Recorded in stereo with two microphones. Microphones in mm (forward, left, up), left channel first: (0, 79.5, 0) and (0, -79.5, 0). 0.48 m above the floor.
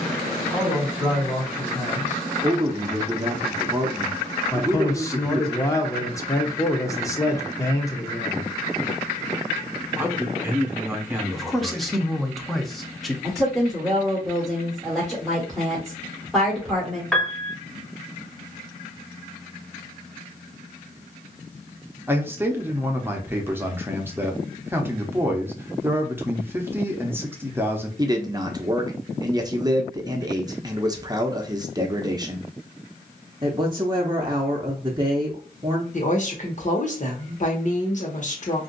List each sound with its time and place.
0.5 s a man speaking: 15° left (ahead or behind), 2.5 m
2.4 s a man speaking: 20° right (ahead or behind), 0.7 m
4.5 s a man speaking: 20° left (ahead or behind), 0.7 m
10.0 s a man speaking: 15° right (ahead or behind), 1.0 m
11.3 s a man speaking: centre (ahead or behind), 0.8 m
13.2 s a woman speaking: centre (ahead or behind), 1.5 m
17.1 s a piano: 5° left (ahead or behind), 1.0 m
22.1 s a man speaking: 15° right (ahead or behind), 0.8 m
28.0 s a man speaking: 25° right (ahead or behind), 0.7 m
33.4 s a woman speaking: 25° right (ahead or behind), 0.7 m
35.9 s a woman speaking: 50° left (ahead or behind), 1.2 m